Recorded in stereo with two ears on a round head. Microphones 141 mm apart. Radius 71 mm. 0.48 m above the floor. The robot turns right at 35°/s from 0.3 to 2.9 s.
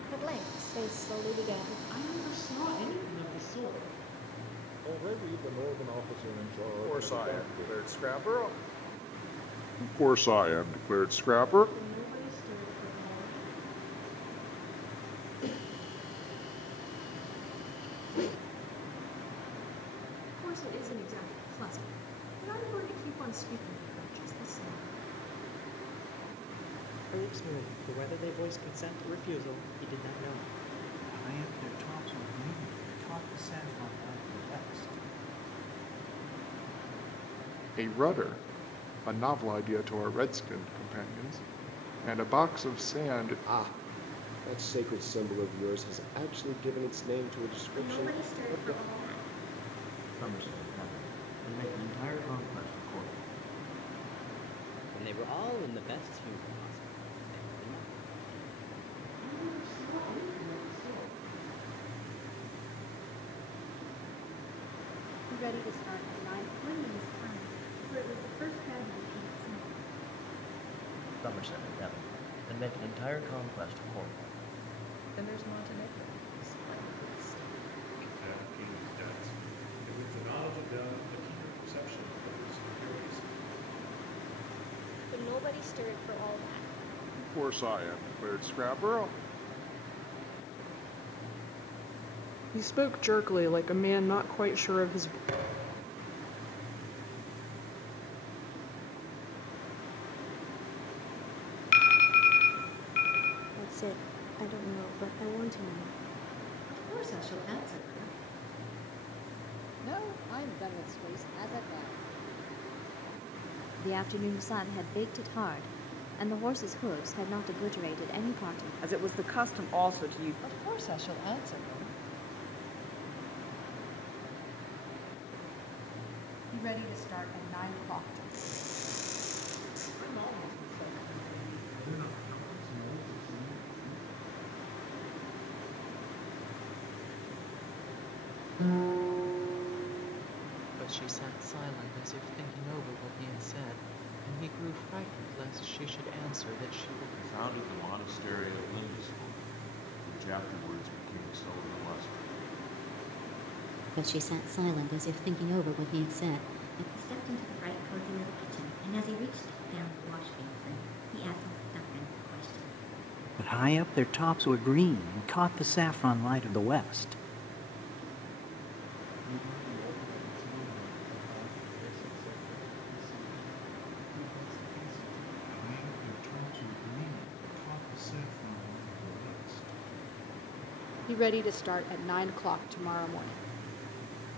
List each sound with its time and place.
0.1 s a woman speaking: 175° left, 2 m; by 1.8 s 130° right, 2 m
1.9 s a woman speaking: 10° left, 6.5 m; by 3.8 s 45° left, 6.5 m
4.8 s a man speaking: 35° right (ahead or behind), 1.9 m
6.7 s a man speaking: 15° left (ahead or behind), 1.9 m
9.8 s a man speaking: 10° left (ahead or behind), 0.8 m
11.8 s a woman speaking: 50° right (ahead or behind), 7.5 m
15.4 s a whoosh: 50° left (ahead or behind), 1.7 m
20.4 s a woman speaking: 15° left (ahead or behind), 5 m
27.1 s a man speaking: 45° left (ahead or behind), 1.6 m
31.0 s a man speaking: 5° right (ahead or behind), 4 m
37.8 s a man speaking: 5° left (ahead or behind), 1.0 m
43.5 s a man speaking: 40° right (ahead or behind), 1.2 m
47.8 s a woman speaking: 80° right, 6 m
50.2 s a man speaking: 15° left (ahead or behind), 5.5 m
54.9 s a man speaking: 40° left (ahead or behind), 1.3 m
59.2 s a woman speaking: 60° right (ahead or behind), 8 m
65.3 s a woman speaking: 15° left (ahead or behind), 1.4 m
66.6 s a woman speaking: 10° right (ahead or behind), 5.5 m
71.2 s a man speaking: 5° left (ahead or behind), 3 m
75.2 s a woman speaking: 60° left (ahead or behind), 2 m
78.2 s a man speaking: 80° right, 9.5 m
85.1 s a woman speaking: 45° left (ahead or behind), 1.6 m
87.2 s a man speaking: 10° right (ahead or behind), 0.8 m
92.5 s a woman speaking: 15° left (ahead or behind), 1.0 m
95.3 s a thud: 50° right (ahead or behind), 6.5 m
101.7 s an alarm: 55° left (ahead or behind), 6 m
103.6 s a woman speaking: 20° left (ahead or behind), 1.9 m
106.7 s a woman speaking: 5° left (ahead or behind), 7 m
109.8 s a woman speaking: 25° left (ahead or behind), 1.0 m
113.8 s a woman speaking: 20° left (ahead or behind), 1.1 m
118.8 s a woman speaking: 10° right (ahead or behind), 1.0 m
120.4 s a woman speaking: 35° left (ahead or behind), 2 m
126.5 s a woman speaking: 20° left (ahead or behind), 3.5 m
128.3 s crushing: 65° left (ahead or behind), 5.5 m
130.0 s a woman speaking: 70° left (ahead or behind), 2.5 m
131.8 s a man speaking: 70° right (ahead or behind), 6.5 m
138.6 s a guitar: 85° right, 7.5 m
140.8 s a woman speaking: 5° right (ahead or behind), 1.2 m
147.2 s a man speaking: 25° left (ahead or behind), 3.5 m
154.0 s a woman speaking: 35° right (ahead or behind), 1.3 m
156.9 s a woman speaking: 5° left (ahead or behind), 7.5 m
163.4 s a man speaking: 10° left (ahead or behind), 0.7 m
169.2 s a man speaking: 50° right (ahead or behind), 2 m
175.4 s a man speaking: 60° left (ahead or behind), 5 m
181.1 s a woman speaking: 30° left (ahead or behind), 1.0 m